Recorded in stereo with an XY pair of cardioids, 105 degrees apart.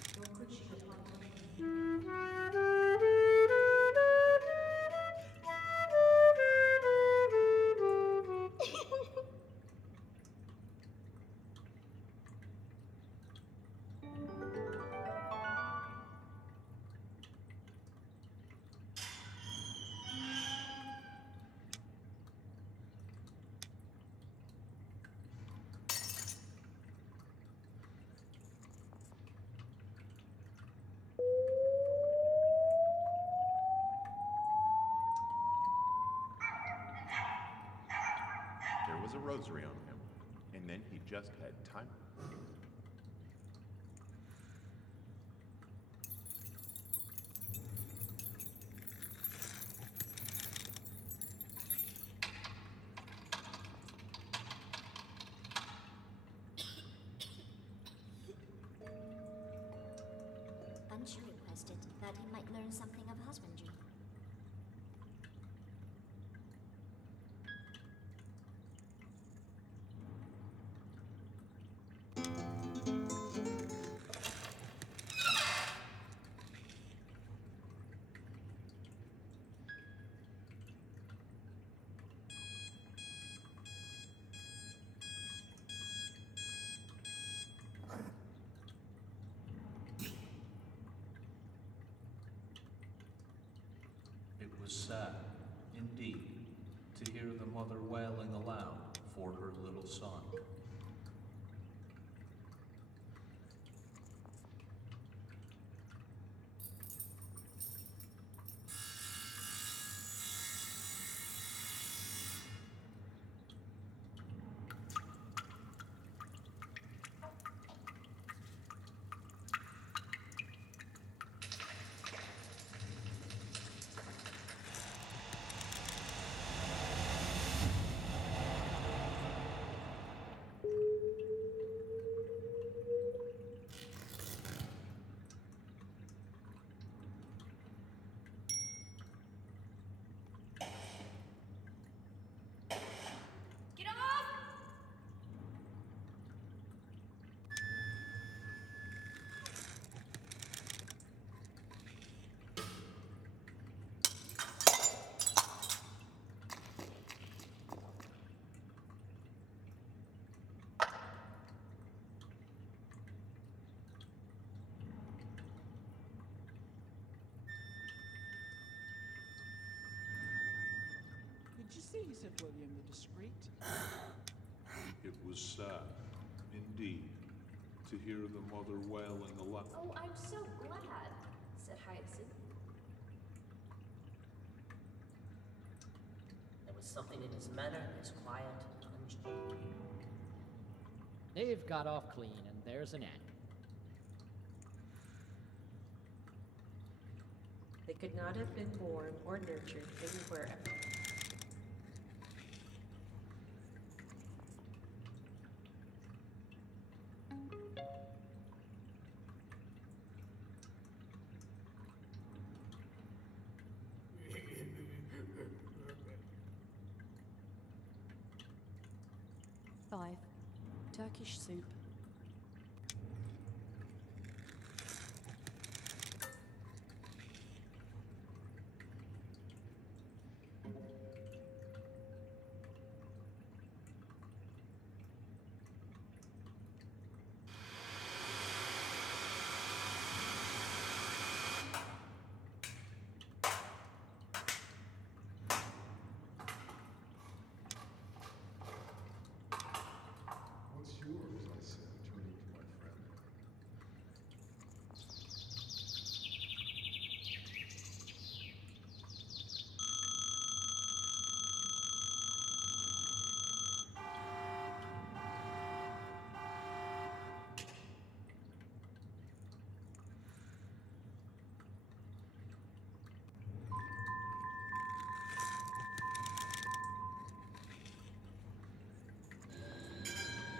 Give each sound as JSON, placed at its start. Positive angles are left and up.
{"t": 0.1, "sound": "a woman speaking", "azimuth_deg": -65, "distance_m": 9.0}
{"t": 1.6, "sound": "a flute", "azimuth_deg": 25, "distance_m": 0.6}
{"t": 8.6, "sound": "a giggle", "azimuth_deg": 50, "distance_m": 0.6}
{"t": 14.0, "sound": "a ringtone", "azimuth_deg": -65, "distance_m": 8.0}
{"t": 19.0, "sound": "a squeak", "azimuth_deg": -65, "distance_m": 3.5}
{"t": 25.9, "sound": "breaking glass", "azimuth_deg": 70, "distance_m": 1.2}
{"t": 31.2, "sound": "an explosion", "azimuth_deg": 10, "distance_m": 0.9}
{"t": 36.4, "sound": "a dog barking", "azimuth_deg": -45, "distance_m": 6.0}
{"t": 38.9, "sound": "a man speaking", "azimuth_deg": 20, "distance_m": 1.4}
{"t": 42.0, "sound": "breathing", "azimuth_deg": -40, "distance_m": 2.5}
{"t": 46.0, "sound": "keys jangling", "azimuth_deg": 30, "distance_m": 1.1}
{"t": 52.2, "sound": "typing on a keyboard", "azimuth_deg": -45, "distance_m": 2.5}
{"t": 56.6, "sound": "a cough", "azimuth_deg": -60, "distance_m": 3.0}
{"t": 58.8, "sound": "a bell", "azimuth_deg": -25, "distance_m": 2.5}
{"t": 60.9, "sound": "a woman speaking", "azimuth_deg": 60, "distance_m": 1.6}
{"t": 67.5, "sound": "a piano", "azimuth_deg": -40, "distance_m": 4.5}
{"t": 72.2, "sound": "a guitar", "azimuth_deg": 10, "distance_m": 0.7}
{"t": 74.1, "sound": "a squeak", "azimuth_deg": -25, "distance_m": 2.5}
{"t": 79.7, "sound": "a piano", "azimuth_deg": -50, "distance_m": 2.5}
{"t": 82.3, "sound": "an alarm clock", "azimuth_deg": 35, "distance_m": 2.0}
{"t": 87.8, "sound": "writing", "azimuth_deg": -55, "distance_m": 1.3}
{"t": 90.0, "sound": "a clunk", "azimuth_deg": -50, "distance_m": 6.5}
{"t": 94.4, "sound": "a man speaking", "azimuth_deg": -45, "distance_m": 3.5}
{"t": 100.3, "sound": "a cowbell", "azimuth_deg": -60, "distance_m": 1.2}
{"t": 106.6, "sound": "keys jangling", "azimuth_deg": -55, "distance_m": 6.5}
{"t": 108.7, "sound": "sawing", "azimuth_deg": -45, "distance_m": 4.0}
{"t": 114.7, "sound": "a running tap", "azimuth_deg": 50, "distance_m": 1.2}
{"t": 121.4, "sound": "frying", "azimuth_deg": -65, "distance_m": 8.5}
{"t": 124.7, "sound": "a whoosh", "azimuth_deg": -50, "distance_m": 8.0}
{"t": 130.6, "sound": "an alarm", "azimuth_deg": 50, "distance_m": 1.3}
{"t": 133.7, "sound": "tearing paper", "azimuth_deg": -50, "distance_m": 5.5}
{"t": 138.5, "sound": "a bicycle bell", "azimuth_deg": -45, "distance_m": 4.0}
{"t": 140.6, "sound": "a gunshot", "azimuth_deg": -30, "distance_m": 3.5}
{"t": 143.8, "sound": "a shout", "azimuth_deg": -60, "distance_m": 7.0}
{"t": 147.5, "sound": "a flute", "azimuth_deg": -35, "distance_m": 0.6}
{"t": 152.6, "sound": "a snare drum", "azimuth_deg": -60, "distance_m": 4.0}
{"t": 154.0, "sound": "breaking glass", "azimuth_deg": -65, "distance_m": 0.9}
{"t": 156.5, "sound": "running footsteps", "azimuth_deg": -25, "distance_m": 3.0}
{"t": 160.8, "sound": "a clap", "azimuth_deg": -50, "distance_m": 1.7}
{"t": 167.5, "sound": "a flute", "azimuth_deg": -50, "distance_m": 5.5}
{"t": 171.6, "sound": "a woman speaking", "azimuth_deg": -45, "distance_m": 0.9}
{"t": 173.6, "sound": "a gasp", "azimuth_deg": -45, "distance_m": 0.6}
{"t": 175.0, "sound": "a man speaking", "azimuth_deg": 40, "distance_m": 1.8}
{"t": 179.7, "sound": "a woman speaking", "azimuth_deg": -60, "distance_m": 4.5}
{"t": 186.7, "sound": "a man speaking", "azimuth_deg": -55, "distance_m": 4.5}
{"t": 189.2, "sound": "a piano", "azimuth_deg": -45, "distance_m": 3.5}
{"t": 191.3, "sound": "a man speaking", "azimuth_deg": -60, "distance_m": 0.6}
{"t": 197.9, "sound": "a woman speaking", "azimuth_deg": -55, "distance_m": 1.8}
{"t": 200.7, "sound": "a microwave", "azimuth_deg": -15, "distance_m": 1.7}
{"t": 207.3, "sound": "a ringtone", "azimuth_deg": 10, "distance_m": 0.9}
{"t": 214.1, "sound": "laughter", "azimuth_deg": -20, "distance_m": 2.5}
{"t": 219.9, "sound": "a woman speaking", "azimuth_deg": 5, "distance_m": 0.6}
{"t": 226.2, "sound": "dishes clattering", "azimuth_deg": 70, "distance_m": 1.1}
{"t": 230.6, "sound": "a guitar", "azimuth_deg": -55, "distance_m": 7.0}
{"t": 237.5, "sound": "a hair dryer", "azimuth_deg": -65, "distance_m": 4.5}
{"t": 241.7, "sound": "a clap", "azimuth_deg": 70, "distance_m": 2.5}
{"t": 243.4, "sound": "a clap", "azimuth_deg": 40, "distance_m": 1.1}
{"t": 246.4, "sound": "scissors", "azimuth_deg": -55, "distance_m": 3.5}
{"t": 250.7, "sound": "a man speaking", "azimuth_deg": -50, "distance_m": 5.5}
{"t": 254.9, "sound": "a bird", "azimuth_deg": 65, "distance_m": 2.5}
{"t": 259.8, "sound": "a phone ringing", "azimuth_deg": 30, "distance_m": 0.9}
{"t": 263.9, "sound": "a buzzer", "azimuth_deg": -70, "distance_m": 9.5}
{"t": 267.6, "sound": "a clap", "azimuth_deg": -55, "distance_m": 8.0}
{"t": 273.7, "sound": "an alarm", "azimuth_deg": -65, "distance_m": 2.5}
{"t": 279.5, "sound": "a bell", "azimuth_deg": -55, "distance_m": 9.0}